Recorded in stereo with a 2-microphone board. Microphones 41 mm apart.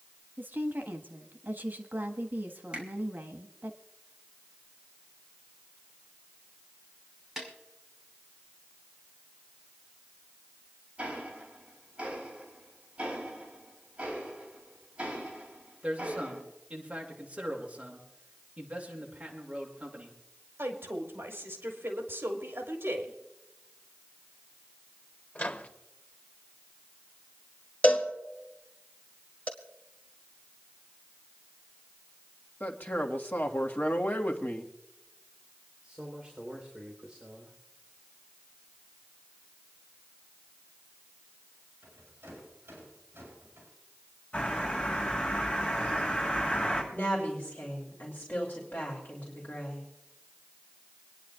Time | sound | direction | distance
0.4 | a woman speaking | 45° right (ahead or behind) | 1.4 m
2.7 | a finger snap | 25° right (ahead or behind) | 3.5 m
7.4 | a snare drum | 5° right (ahead or behind) | 5.5 m
11.0 | ticking | 25° right (ahead or behind) | 4 m
15.8 | a man speaking | 30° right (ahead or behind) | 2.5 m
20.6 | a woman speaking | 65° right (ahead or behind) | 3 m
25.4 | a microwave | 45° left (ahead or behind) | 1.3 m
27.8 | a cowbell | 35° left (ahead or behind) | 1.9 m
32.6 | a man speaking | 50° left (ahead or behind) | 1.5 m
35.8 | a man speaking | 20° right (ahead or behind) | 3.5 m
41.8 | a rattle | 60° right (ahead or behind) | 9 m
44.3 | a bird | 30° left (ahead or behind) | 6.5 m
46.9 | a woman speaking | 45° left (ahead or behind) | 3 m